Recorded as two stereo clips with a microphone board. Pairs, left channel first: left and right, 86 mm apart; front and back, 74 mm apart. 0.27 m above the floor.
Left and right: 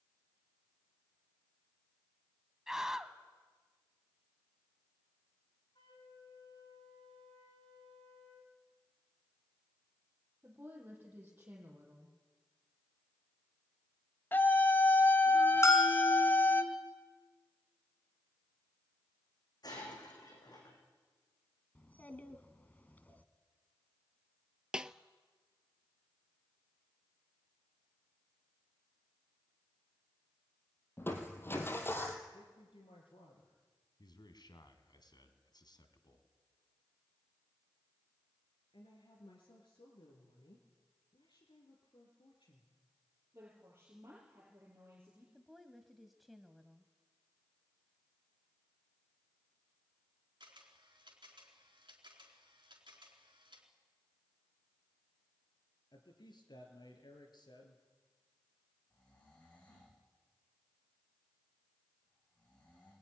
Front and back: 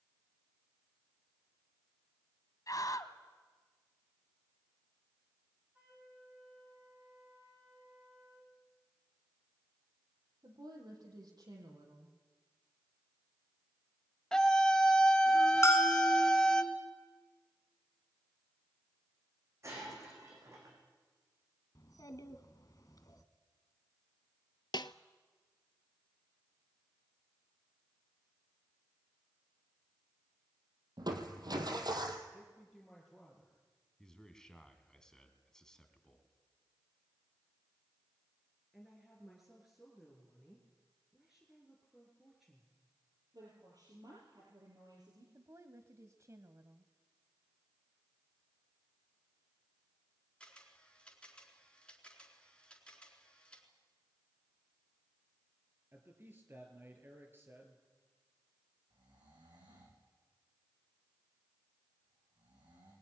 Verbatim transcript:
The boy lifted his chin a little. Aduh. Take me to my father. He's very shy, I said. It's susceptible. And I have myself so little money. Where should I look for a fortune? But of course she might have heard a noise as he... The boy lifted his chin a little. At the feast that night, Eric said,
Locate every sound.
2.7 s a scream: 10° right, 1.6 m
5.8 s a flute: 105° left, 5 m
10.4 s a woman speaking: 155° right, 8 m
14.3 s a scream: 70° left, 1.7 m
15.6 s a bell: 40° left, 2.5 m
19.6 s breaking glass: 130° left, 7.5 m
21.8 s a child speaking: 25° left, 1.6 m
24.7 s a snare drum: 10° right, 0.8 m
31.0 s crushing: 155° left, 3.5 m
32.3 s a man speaking: 90° left, 7.5 m
34.0 s a man speaking: 80° left, 2.5 m
38.7 s a woman speaking: 95° left, 4.5 m
43.3 s a woman speaking: 150° right, 6.5 m
45.3 s a woman speaking: straight behind, 1.2 m
50.4 s a camera shutter: 75° right, 4 m
55.9 s a man speaking: 120° left, 5 m
58.9 s snoring: 165° left, 9 m